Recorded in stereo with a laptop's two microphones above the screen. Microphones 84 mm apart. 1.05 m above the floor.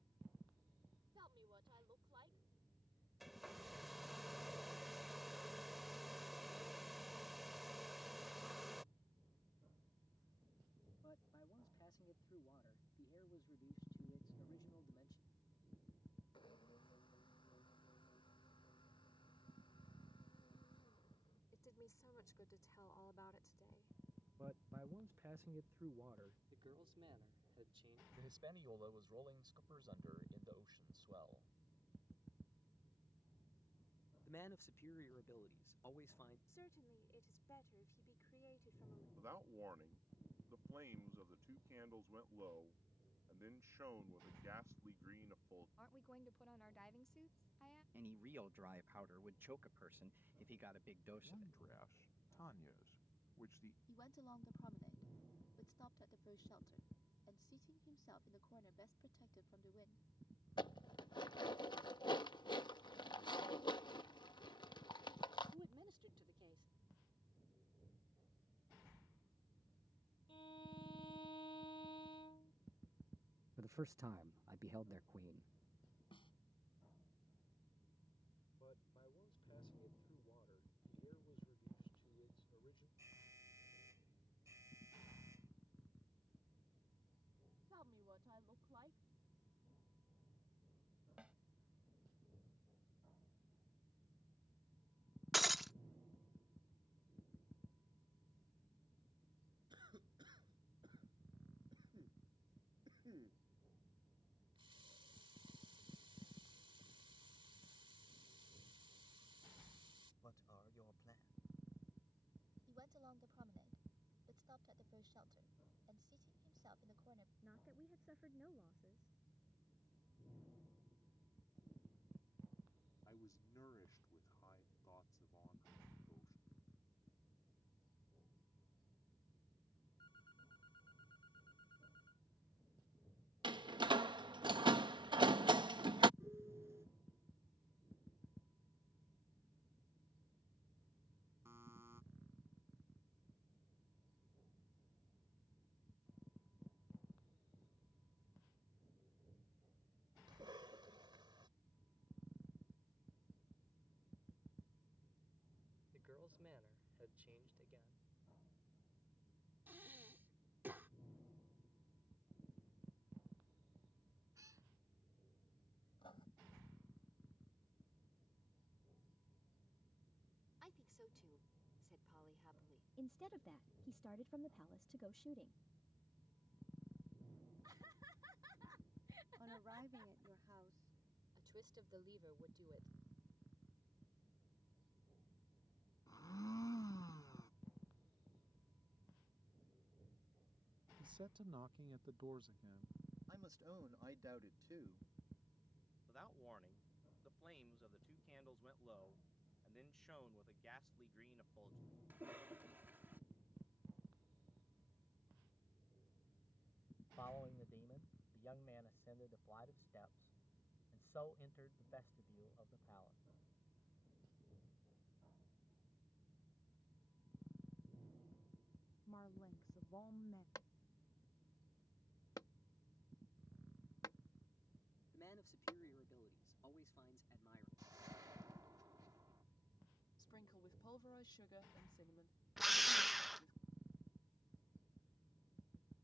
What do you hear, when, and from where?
1.1 s a woman speaking: 70° right (ahead or behind)
3.2 s a hair dryer: centre (ahead or behind)
11.0 s a man speaking: 55° left (ahead or behind)
16.3 s a blender: 70° left (ahead or behind)
21.5 s a woman speaking: 40° left (ahead or behind)
24.4 s a man speaking: 30° right (ahead or behind)
26.5 s a man speaking: 80° right
28.1 s a man speaking: 60° right (ahead or behind)
34.2 s a man speaking: 30° left (ahead or behind)
36.5 s a woman speaking: 35° left (ahead or behind)
39.2 s a man speaking: 35° right (ahead or behind)
45.8 s a woman speaking: 5° left (ahead or behind)
47.9 s a man speaking: 25° right (ahead or behind)
51.2 s a man speaking: 30° left (ahead or behind)
53.9 s a woman speaking: 50° left (ahead or behind)
60.6 s dishes clattering: 60° left (ahead or behind)
65.5 s a woman speaking: 70° right (ahead or behind)
70.3 s a violin: 70° left (ahead or behind)
73.6 s a man speaking: 35° right (ahead or behind)
76.1 s a snare drum: 80° left
78.6 s a man speaking: 85° left
83.0 s an alarm: 35° right (ahead or behind)
87.7 s a woman speaking: 60° right (ahead or behind)
91.2 s a snare drum: 15° right (ahead or behind)
95.3 s breaking glass: centre (ahead or behind)
99.7 s a cough: 60° right (ahead or behind)
104.5 s a running tap: 80° right
110.2 s a man speaking: 40° left (ahead or behind)
112.7 s a woman speaking: 55° right (ahead or behind)
117.4 s a woman speaking: 10° right (ahead or behind)
123.0 s a man speaking: 45° left (ahead or behind)
130.0 s a phone ringing: 65° left (ahead or behind)
133.4 s a door slam: 65° right (ahead or behind)
136.2 s a piano: 30° right (ahead or behind)
141.4 s a buzzer: 30° right (ahead or behind)
150.3 s a cough: 60° right (ahead or behind)
155.9 s a man speaking: 15° right (ahead or behind)
159.7 s breathing: 25° right (ahead or behind)
164.3 s a cat meowing: 40° right (ahead or behind)
166.0 s writing: 75° left (ahead or behind)
170.6 s a woman speaking: 5° right (ahead or behind)
173.0 s a woman speaking: 5° left (ahead or behind)
177.6 s laughter: 45° right (ahead or behind)
179.4 s a woman speaking: 45° right (ahead or behind)
181.3 s a woman speaking: 55° right (ahead or behind)
186.1 s a blender: 45° left (ahead or behind)
191.0 s a man speaking: 65° right (ahead or behind)
193.3 s a man speaking: 45° right (ahead or behind)
196.1 s a man speaking: 5° left (ahead or behind)
202.1 s a cough: 25° right (ahead or behind)
207.2 s a man speaking: 25° left (ahead or behind)
219.1 s a woman speaking: 45° left (ahead or behind)
220.6 s a clap: 45° left (ahead or behind)
225.1 s a man speaking: 35° left (ahead or behind)
227.8 s a whoosh: 45° right (ahead or behind)
230.2 s a woman speaking: 55° left (ahead or behind)
232.6 s a drill: centre (ahead or behind)